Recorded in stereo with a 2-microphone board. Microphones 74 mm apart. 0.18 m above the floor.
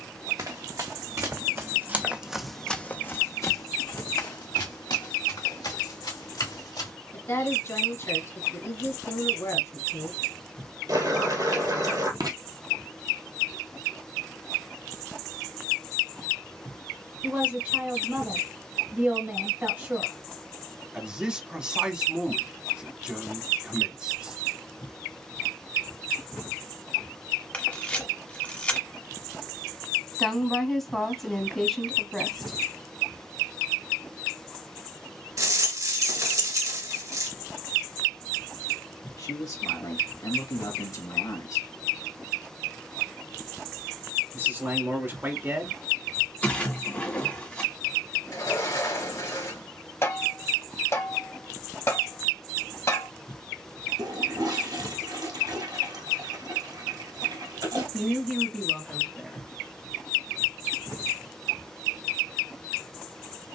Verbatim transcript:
That is joining church. It's the easiest thing in the world, Sweet Pea. Was the child's mother, the old man felt sure. At this precise moment, the journey commences. Stung by his thoughts and impatient of rest. She was smiling and looking up into my eyes. Missus Langmore was quite dead? He knew he would be welcomed there.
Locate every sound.
0.4 s running footsteps: 60° right (ahead or behind), 1.3 m; by 6.9 s 80° left, 2.5 m
7.1 s a woman speaking: 45° left (ahead or behind), 1.4 m
10.9 s boiling: 65° right (ahead or behind), 2.5 m
12.2 s writing: 70° right (ahead or behind), 0.8 m
17.2 s a woman speaking: 25° right (ahead or behind), 1.6 m
20.9 s a man speaking: 10° right (ahead or behind), 1.0 m
27.5 s a camera shutter: 20° left (ahead or behind), 1.5 m
30.2 s a woman speaking: 5° left (ahead or behind), 1.1 m
35.4 s a rattle: 55° right (ahead or behind), 2.5 m
39.2 s a man speaking: 65° left (ahead or behind), 2 m
44.3 s a man speaking: 30° right (ahead or behind), 1.7 m
46.4 s a splash: 20° left (ahead or behind), 2 m
48.2 s a sliding door: 55° left (ahead or behind), 2.5 m
50.0 s tapping: 40° left (ahead or behind), 1.7 m
54.0 s a toilet flushing: 75° right (ahead or behind), 1.8 m
57.9 s a woman speaking: centre (ahead or behind), 1.2 m